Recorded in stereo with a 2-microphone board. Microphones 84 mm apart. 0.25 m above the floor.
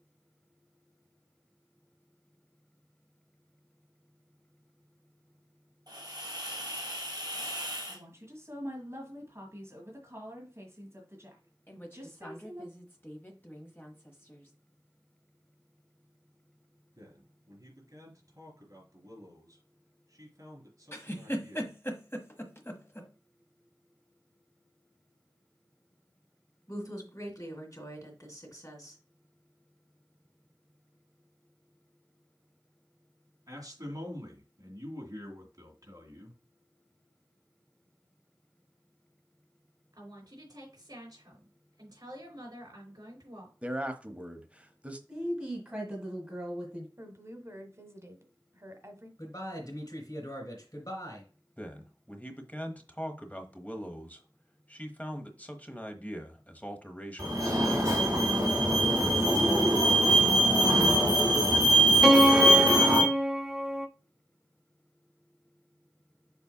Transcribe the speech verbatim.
I want you to sew my lovely poppies over the collar and facings of the jacket. In which Just Cassandra visits David Thring's ancestors. Then, when he began to talk about the willows, she found it such an idea. Booth was greatly overjoyed at this success. Ask them only, and you will hear what they'll tell you. I want you to take Sanch home and tell your mother I'm going to walk. Thereafterward, this baby, cried the little girl with the... Her bluebird visited her every... Goodbye, Dmitri Fyodorovich, goodbye. Then, when he began to talk about the willows, she found that such an idea as alterations...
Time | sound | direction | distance
5.9 | a hiss | 60° right (ahead or behind) | 4.5 m
7.9 | a woman speaking | 35° right (ahead or behind) | 1.8 m
11.7 | a woman speaking | 25° left (ahead or behind) | 1.1 m
16.9 | a man speaking | 50° right (ahead or behind) | 3.5 m
20.9 | a giggle | 35° left (ahead or behind) | 1.1 m
26.7 | a woman speaking | 50° left (ahead or behind) | 2 m
33.5 | a man speaking | 50° right (ahead or behind) | 2.5 m
39.9 | a woman speaking | 55° right (ahead or behind) | 4.5 m
43.6 | a man speaking | 15° right (ahead or behind) | 0.9 m
45.1 | a woman speaking | 15° right (ahead or behind) | 2 m
47.0 | a woman speaking | 35° right (ahead or behind) | 1.3 m
49.2 | a man speaking | 55° left (ahead or behind) | 2.5 m
51.6 | a man speaking | 20° left (ahead or behind) | 1.0 m
57.2 | a fire alarm | 45° right (ahead or behind) | 3 m
62.0 | a piano | 5° right (ahead or behind) | 0.5 m